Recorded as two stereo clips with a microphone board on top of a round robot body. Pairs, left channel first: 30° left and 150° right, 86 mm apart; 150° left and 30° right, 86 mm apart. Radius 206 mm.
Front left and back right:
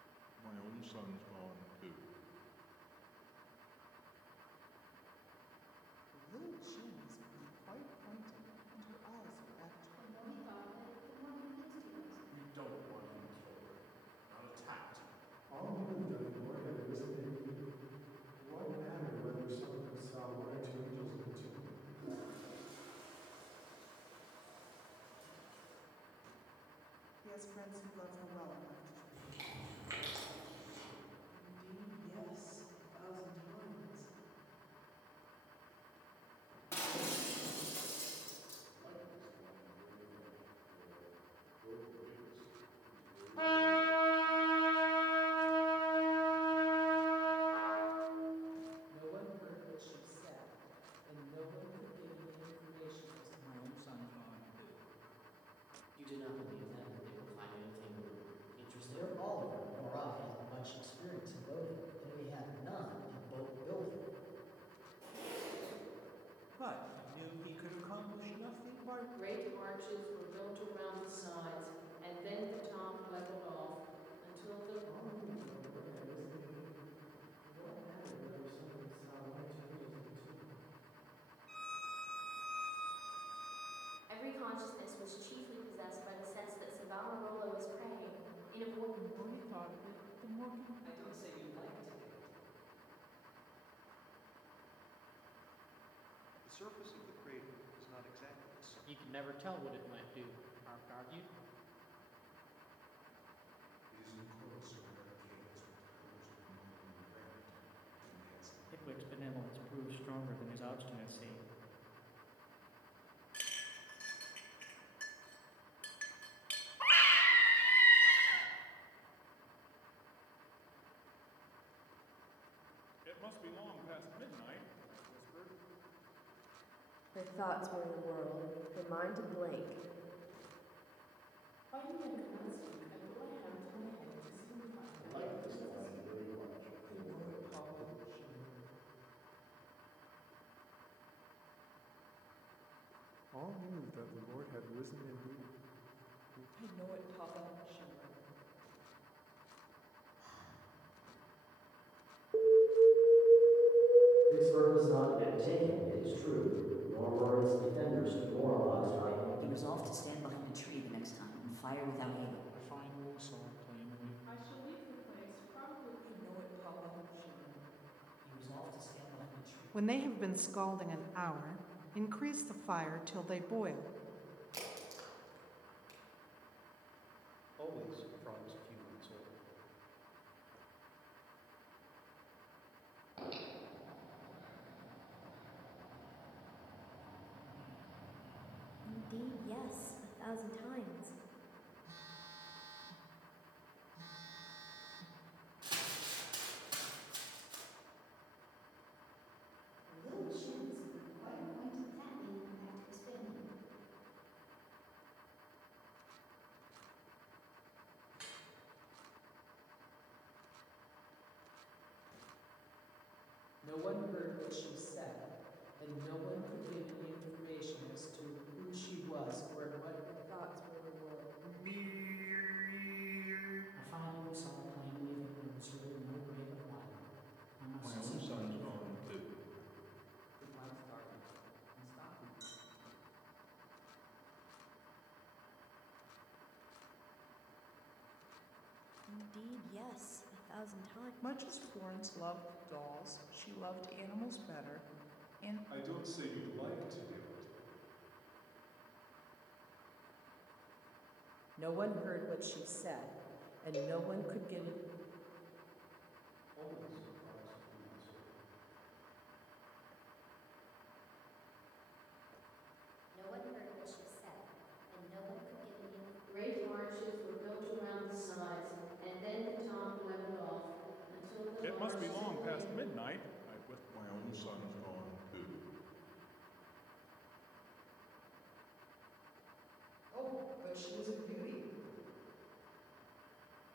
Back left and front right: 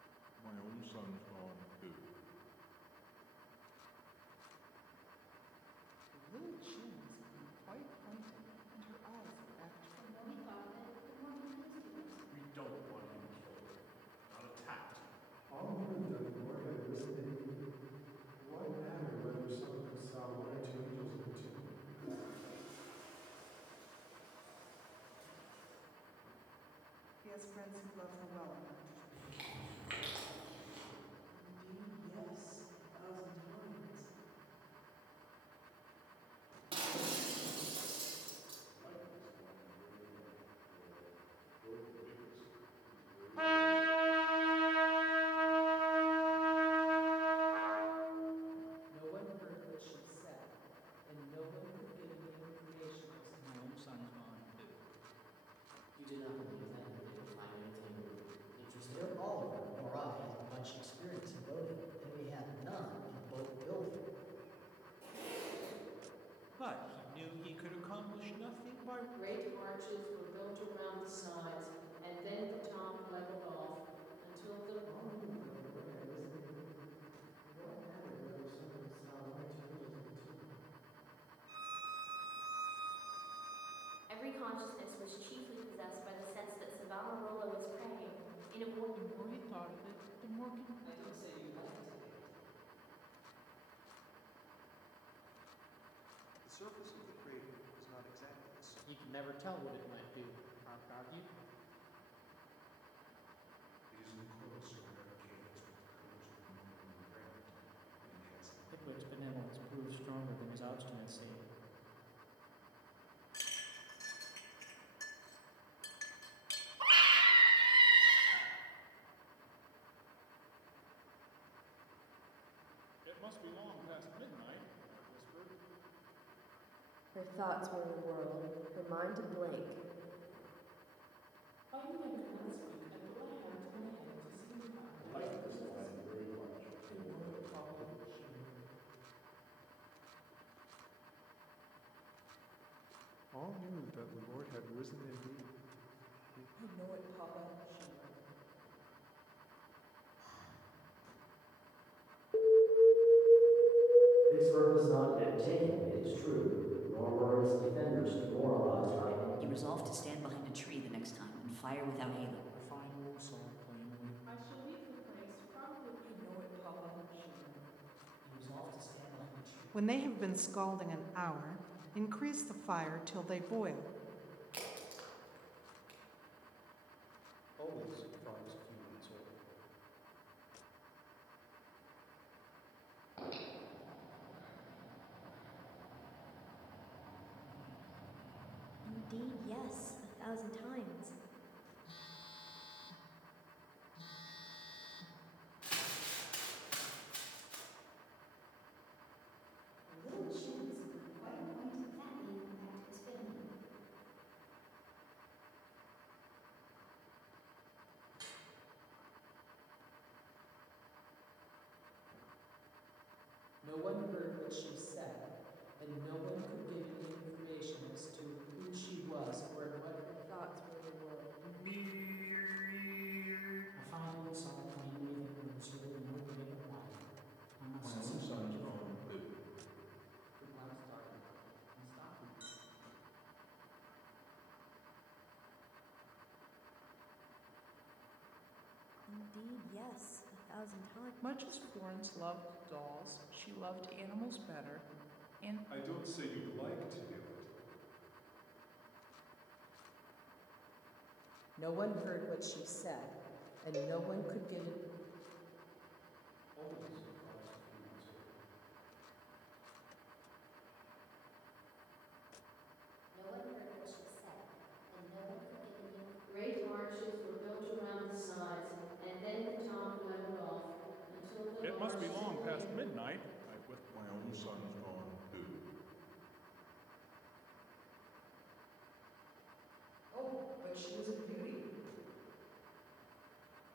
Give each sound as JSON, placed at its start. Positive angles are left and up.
{"t": 0.4, "sound": "a man speaking", "azimuth_deg": 135, "distance_m": 0.9}
{"t": 6.1, "sound": "a woman speaking", "azimuth_deg": 40, "distance_m": 1.1}
{"t": 10.0, "sound": "a woman speaking", "azimuth_deg": -105, "distance_m": 2.5}
{"t": 12.3, "sound": "a man speaking", "azimuth_deg": -135, "distance_m": 2.0}
{"t": 15.5, "sound": "a man speaking", "azimuth_deg": -95, "distance_m": 3.5}
{"t": 22.0, "sound": "a toilet flushing", "azimuth_deg": -135, "distance_m": 3.0}
{"t": 27.2, "sound": "a woman speaking", "azimuth_deg": 45, "distance_m": 1.7}
{"t": 29.1, "sound": "chewing", "azimuth_deg": -105, "distance_m": 2.5}
{"t": 31.3, "sound": "a woman speaking", "azimuth_deg": -65, "distance_m": 2.5}
{"t": 36.7, "sound": "breaking glass", "azimuth_deg": -30, "distance_m": 1.9}
{"t": 38.7, "sound": "a man speaking", "azimuth_deg": -140, "distance_m": 2.5}
{"t": 43.4, "sound": "a trumpet", "azimuth_deg": 55, "distance_m": 1.6}
{"t": 48.9, "sound": "a woman speaking", "azimuth_deg": -140, "distance_m": 1.4}
{"t": 53.4, "sound": "a man speaking", "azimuth_deg": 70, "distance_m": 1.3}
{"t": 56.0, "sound": "a man speaking", "azimuth_deg": -70, "distance_m": 2.5}
{"t": 58.8, "sound": "a man speaking", "azimuth_deg": 60, "distance_m": 1.7}
{"t": 65.0, "sound": "a zipper", "azimuth_deg": -95, "distance_m": 3.0}
{"t": 66.5, "sound": "a man speaking", "azimuth_deg": -110, "distance_m": 1.1}
{"t": 69.2, "sound": "a woman speaking", "azimuth_deg": -80, "distance_m": 2.5}
{"t": 74.8, "sound": "a man speaking", "azimuth_deg": -160, "distance_m": 2.5}
{"t": 81.5, "sound": "a violin", "azimuth_deg": -55, "distance_m": 0.7}
{"t": 84.1, "sound": "a woman speaking", "azimuth_deg": -100, "distance_m": 2.0}
{"t": 89.0, "sound": "a woman speaking", "azimuth_deg": -135, "distance_m": 1.0}
{"t": 90.8, "sound": "a man speaking", "azimuth_deg": -60, "distance_m": 2.5}
{"t": 96.5, "sound": "a man speaking", "azimuth_deg": 105, "distance_m": 1.2}
{"t": 98.9, "sound": "a man speaking", "azimuth_deg": 140, "distance_m": 0.8}
{"t": 103.9, "sound": "a man speaking", "azimuth_deg": -110, "distance_m": 2.0}
{"t": 108.7, "sound": "a man speaking", "azimuth_deg": -40, "distance_m": 1.1}
{"t": 113.3, "sound": "a clink", "azimuth_deg": 100, "distance_m": 1.4}
{"t": 116.8, "sound": "a scream", "azimuth_deg": -30, "distance_m": 1.5}
{"t": 123.0, "sound": "a man speaking", "azimuth_deg": -30, "distance_m": 1.1}
{"t": 127.2, "sound": "a woman speaking", "azimuth_deg": -10, "distance_m": 1.1}
{"t": 131.7, "sound": "a woman speaking", "azimuth_deg": -30, "distance_m": 2.5}
{"t": 135.0, "sound": "a man speaking", "azimuth_deg": -145, "distance_m": 2.5}
{"t": 136.8, "sound": "a woman speaking", "azimuth_deg": -15, "distance_m": 1.9}
{"t": 143.3, "sound": "a man speaking", "azimuth_deg": -140, "distance_m": 0.8}
{"t": 146.6, "sound": "a woman speaking", "azimuth_deg": -70, "distance_m": 1.6}
{"t": 150.2, "sound": "breathing", "azimuth_deg": -90, "distance_m": 3.0}
{"t": 152.3, "sound": "an alarm", "azimuth_deg": 160, "distance_m": 1.3}
{"t": 154.3, "sound": "a man speaking", "azimuth_deg": -125, "distance_m": 3.0}
{"t": 159.4, "sound": "a man speaking", "azimuth_deg": 65, "distance_m": 1.4}
{"t": 162.5, "sound": "a man speaking", "azimuth_deg": 105, "distance_m": 0.9}
{"t": 164.3, "sound": "a woman speaking", "azimuth_deg": 15, "distance_m": 1.4}
{"t": 166.0, "sound": "a woman speaking", "azimuth_deg": -95, "distance_m": 1.7}
{"t": 168.2, "sound": "a man speaking", "azimuth_deg": 0, "distance_m": 2.5}
{"t": 169.7, "sound": "a woman speaking", "azimuth_deg": -90, "distance_m": 0.7}
{"t": 174.5, "sound": "a crack", "azimuth_deg": -100, "distance_m": 1.7}
{"t": 177.6, "sound": "a man speaking", "azimuth_deg": 135, "distance_m": 1.4}
{"t": 183.2, "sound": "breathing", "azimuth_deg": -150, "distance_m": 3.0}
{"t": 188.8, "sound": "a woman speaking", "azimuth_deg": 80, "distance_m": 1.4}
{"t": 191.8, "sound": "a phone buzzing", "azimuth_deg": 150, "distance_m": 0.7}
{"t": 195.6, "sound": "crumpling", "azimuth_deg": -135, "distance_m": 2.5}
{"t": 199.9, "sound": "a woman speaking", "azimuth_deg": -125, "distance_m": 3.5}
{"t": 201.9, "sound": "a woman speaking", "azimuth_deg": -95, "distance_m": 3.0}
{"t": 208.1, "sound": "dripping", "azimuth_deg": -70, "distance_m": 2.5}
{"t": 213.6, "sound": "a woman speaking", "azimuth_deg": -5, "distance_m": 2.0}
{"t": 220.1, "sound": "a woman speaking", "azimuth_deg": -110, "distance_m": 1.4}
{"t": 221.4, "sound": "singing", "azimuth_deg": 175, "distance_m": 0.7}
{"t": 223.8, "sound": "a man speaking", "azimuth_deg": -85, "distance_m": 2.5}
{"t": 227.8, "sound": "a man speaking", "azimuth_deg": 135, "distance_m": 1.5}
{"t": 230.4, "sound": "a man speaking", "azimuth_deg": -20, "distance_m": 1.8}
{"t": 232.4, "sound": "a clink", "azimuth_deg": -100, "distance_m": 1.9}
{"t": 239.1, "sound": "a woman speaking", "azimuth_deg": 125, "distance_m": 0.7}
{"t": 241.2, "sound": "a woman speaking", "azimuth_deg": 15, "distance_m": 0.8}
{"t": 245.7, "sound": "a man speaking", "azimuth_deg": -155, "distance_m": 1.9}
{"t": 251.6, "sound": "a woman speaking", "azimuth_deg": 165, "distance_m": 1.0}
{"t": 253.7, "sound": "a cowbell", "azimuth_deg": 25, "distance_m": 0.6}
{"t": 256.6, "sound": "a man speaking", "azimuth_deg": -120, "distance_m": 2.5}
{"t": 263.1, "sound": "a woman speaking", "azimuth_deg": -60, "distance_m": 2.0}
{"t": 266.3, "sound": "a woman speaking", "azimuth_deg": -95, "distance_m": 3.0}
{"t": 271.6, "sound": "a man speaking", "azimuth_deg": 5, "distance_m": 0.7}
{"t": 273.9, "sound": "a man speaking", "azimuth_deg": 5, "distance_m": 1.2}
{"t": 280.1, "sound": "a woman speaking", "azimuth_deg": -90, "distance_m": 3.0}